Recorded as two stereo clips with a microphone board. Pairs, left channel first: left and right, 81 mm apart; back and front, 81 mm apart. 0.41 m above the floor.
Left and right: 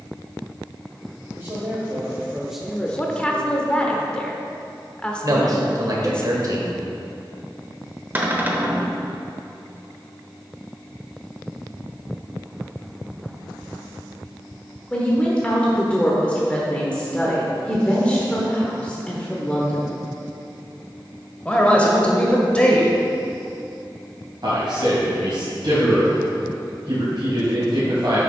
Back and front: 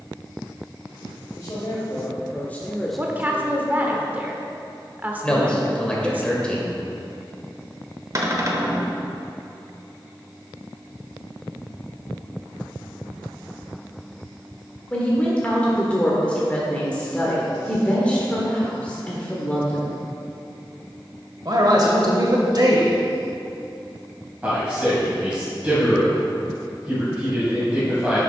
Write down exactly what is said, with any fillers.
What castle is that out there? Asked the bunny. No, electric thirteen. When he went out of the door of Mister Bethaine's study, he vanished from the house and from London. Fire Eyes hunted me for days. I say, Mace Devere, he repeated in dignified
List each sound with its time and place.
1.3 s a man speaking: 145° right, 1.6 m; by 4.0 s 55° left, 1.4 m
3.0 s a woman speaking: 30° left, 0.9 m
5.2 s a man speaking: 105° right, 1.6 m
8.2 s a cupboard door: 30° right, 0.9 m
14.9 s a woman speaking: 135° left, 1.2 m
21.4 s a man speaking: 20° left, 1.5 m
24.4 s a man speaking: 70° right, 2.5 m